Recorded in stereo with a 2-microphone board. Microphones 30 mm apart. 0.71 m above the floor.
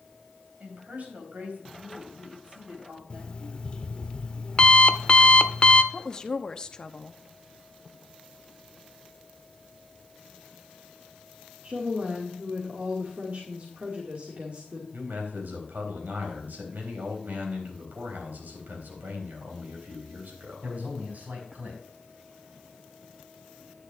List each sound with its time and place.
0.6 s a woman speaking: 55° right (ahead or behind), 4 m
3.1 s an alarm clock: 35° left (ahead or behind), 0.7 m
5.9 s a woman speaking: 25° left (ahead or behind), 0.9 m
11.6 s a woman speaking: 50° right (ahead or behind), 2 m
14.9 s a man speaking: 80° right, 3.5 m
20.6 s a man speaking: 60° right (ahead or behind), 4.5 m